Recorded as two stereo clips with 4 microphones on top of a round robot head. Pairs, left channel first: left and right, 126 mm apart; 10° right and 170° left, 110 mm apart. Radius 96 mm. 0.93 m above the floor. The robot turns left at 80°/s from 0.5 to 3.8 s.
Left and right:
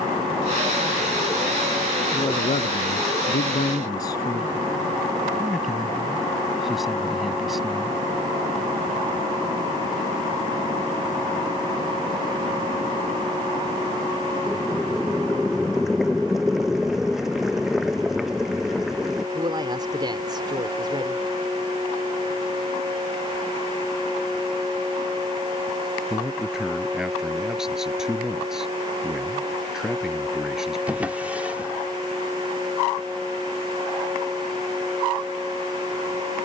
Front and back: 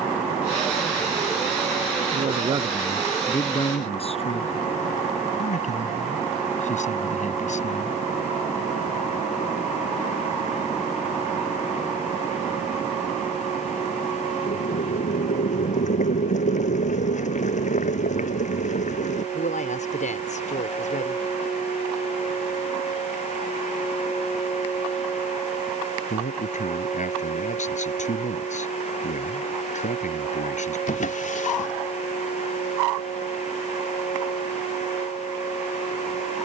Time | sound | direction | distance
2.1 | a man speaking | 155° left | ?
5.4 | a man speaking | straight ahead | ?
14.5 | boiling | 5° right | ?
19.4 | a woman speaking | 25° right | ?
26.1 | a man speaking | 5° right | ?
30.9 | a drawer | 10° right | ?